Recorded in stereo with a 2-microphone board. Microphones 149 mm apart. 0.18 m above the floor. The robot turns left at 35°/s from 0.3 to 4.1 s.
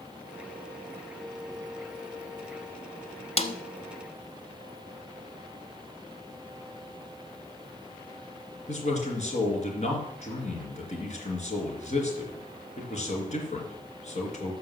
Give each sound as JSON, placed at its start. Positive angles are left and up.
{"t": 3.4, "sound": "a snare drum", "side_deg": 40, "distance_m": 0.8}
{"t": 8.7, "sound": "a man speaking", "side_deg": 50, "distance_m": 3.0}